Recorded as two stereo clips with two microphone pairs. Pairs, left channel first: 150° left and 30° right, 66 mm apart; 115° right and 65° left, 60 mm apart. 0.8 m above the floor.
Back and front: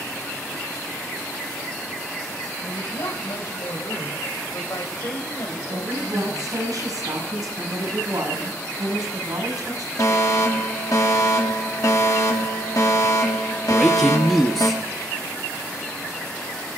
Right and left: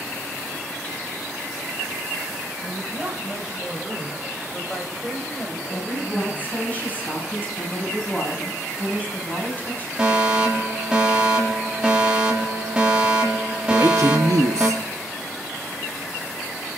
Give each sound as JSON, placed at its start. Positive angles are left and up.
{"t": 2.6, "sound": "a woman speaking", "azimuth_deg": 145, "distance_m": 3.5}
{"t": 5.5, "sound": "a woman speaking", "azimuth_deg": -55, "distance_m": 6.5}
{"t": 10.0, "sound": "a fire alarm", "azimuth_deg": 135, "distance_m": 3.0}
{"t": 13.7, "sound": "a man speaking", "azimuth_deg": 60, "distance_m": 1.2}